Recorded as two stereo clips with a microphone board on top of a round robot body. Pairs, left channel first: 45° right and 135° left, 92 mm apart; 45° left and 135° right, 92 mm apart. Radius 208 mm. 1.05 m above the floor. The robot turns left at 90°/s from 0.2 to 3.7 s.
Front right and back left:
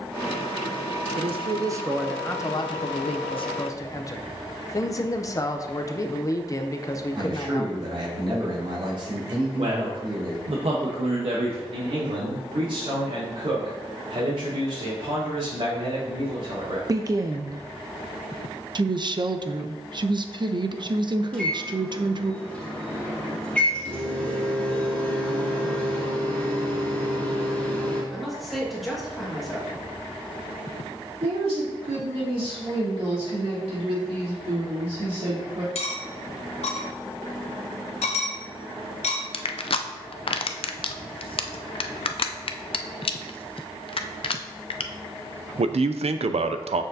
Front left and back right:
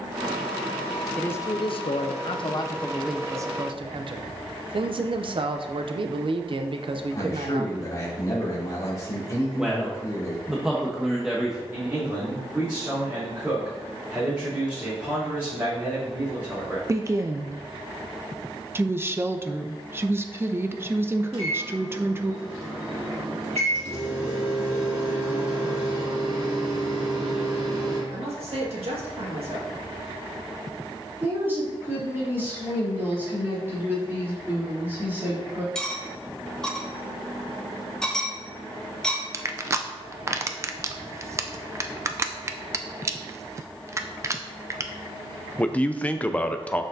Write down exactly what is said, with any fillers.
It is through this door that ontological belief was supposed to enter. Things in themselves were to be believed in because we could I not assure you that I have never in my life seen anything more Well, clearly. the public learned everything. In England, Wheatstone and Cooke had introduced a ponderous magnetic needle telegraph. Begin. She was sheltered, she was pitied, she was encouraged to return to... I must say it to justify myself. There's a good many swindles connected with these booms, he said. What do you think about it, Talk?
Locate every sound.
1.1 s a man speaking: 125° left, 0.7 m; by 7.9 s 105° right, 0.7 m
7.2 s a man speaking: 100° left, 3 m
9.6 s a man speaking: 140° left, 1.1 m
11.7 s a man speaking: 150° left, 3.5 m
16.9 s a woman speaking: 175° left, 0.6 m
18.8 s a woman speaking: 165° left, 0.8 m
21.3 s a microwave: 125° right, 2.5 m
28.1 s a man speaking: 135° right, 1.8 m
31.2 s a woman speaking: 155° left, 2.5 m
35.8 s cutlery clinking: 40° right, 0.5 m
39.3 s crushing: 75° right, 0.5 m
45.6 s a man speaking: 120° left, 0.5 m